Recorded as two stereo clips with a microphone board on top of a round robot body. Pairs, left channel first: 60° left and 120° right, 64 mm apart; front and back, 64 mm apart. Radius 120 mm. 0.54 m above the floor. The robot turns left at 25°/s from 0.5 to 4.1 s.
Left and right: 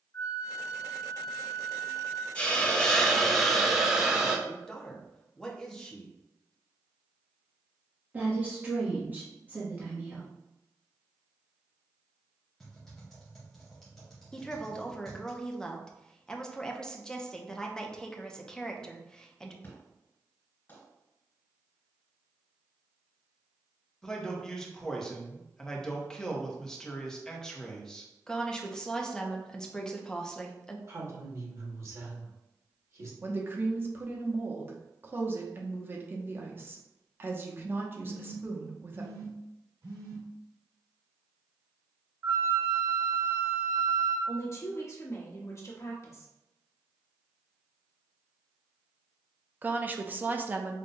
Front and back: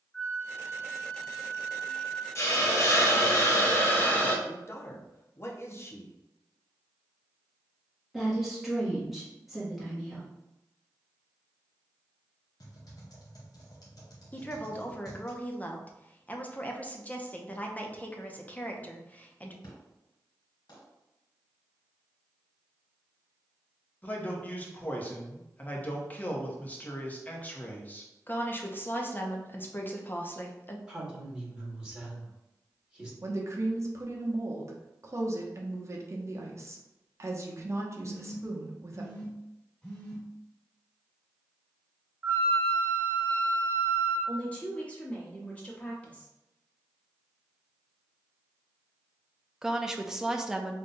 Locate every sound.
0.1 s a flute: 65° left, 1.5 m; by 2.2 s 20° left, 1.5 m
2.4 s a hiss: straight ahead, 1.1 m; by 4.4 s 45° right, 1.1 m
4.5 s a man speaking: 15° right, 0.7 m
8.1 s a woman speaking: 95° right, 1.1 m
12.6 s typing on a keyboard: 25° right, 0.9 m
14.3 s a woman speaking: 5° right, 0.7 m
19.6 s an explosion: 5° right, 1.7 m
24.0 s a man speaking: 10° right, 1.0 m
28.3 s a woman speaking: 10° right, 0.8 m
30.9 s a woman speaking: 110° right, 1.8 m
33.2 s a woman speaking: 165° right, 1.0 m
38.0 s a phone buzzing: 80° right, 1.7 m
42.2 s a flute: 135° right, 1.9 m
44.3 s a woman speaking: 60° left, 1.3 m
49.6 s a woman speaking: 110° right, 0.6 m